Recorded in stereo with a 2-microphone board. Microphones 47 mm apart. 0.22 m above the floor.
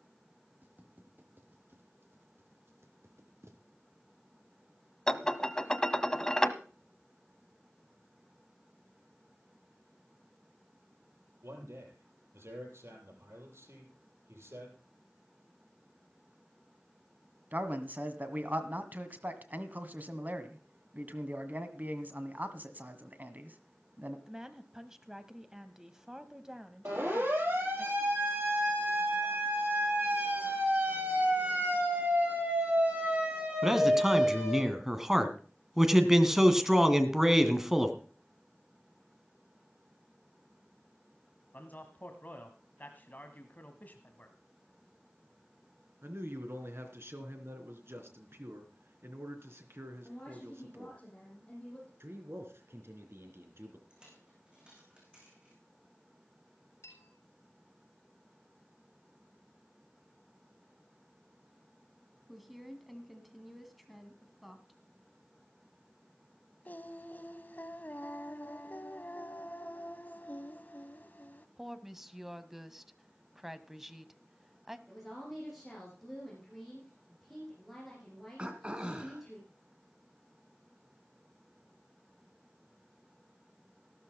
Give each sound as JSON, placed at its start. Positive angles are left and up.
{"t": 0.6, "sound": "footsteps", "side_deg": -35, "distance_m": 4.0}
{"t": 5.1, "sound": "dishes clattering", "side_deg": 15, "distance_m": 1.0}
{"t": 11.4, "sound": "a man speaking", "side_deg": -75, "distance_m": 7.0}
{"t": 17.5, "sound": "a man speaking", "side_deg": -40, "distance_m": 1.8}
{"t": 24.3, "sound": "a woman speaking", "side_deg": -15, "distance_m": 1.0}
{"t": 26.9, "sound": "a siren", "side_deg": -55, "distance_m": 9.5}
{"t": 33.6, "sound": "a man speaking", "side_deg": -5, "distance_m": 1.8}
{"t": 41.5, "sound": "a man speaking", "side_deg": 40, "distance_m": 1.5}
{"t": 46.0, "sound": "a man speaking", "side_deg": -65, "distance_m": 3.5}
{"t": 50.0, "sound": "a woman speaking", "side_deg": 20, "distance_m": 7.0}
{"t": 52.0, "sound": "a man speaking", "side_deg": -65, "distance_m": 3.0}
{"t": 53.9, "sound": "a dropped coin", "side_deg": -15, "distance_m": 5.5}
{"t": 56.8, "sound": "a bell", "side_deg": 85, "distance_m": 5.0}
{"t": 62.3, "sound": "a woman speaking", "side_deg": 0, "distance_m": 2.0}
{"t": 66.7, "sound": "singing", "side_deg": 40, "distance_m": 0.8}
{"t": 71.6, "sound": "a woman speaking", "side_deg": -5, "distance_m": 1.1}
{"t": 74.9, "sound": "a woman speaking", "side_deg": 0, "distance_m": 9.0}
{"t": 78.4, "sound": "throat clearing", "side_deg": -20, "distance_m": 2.0}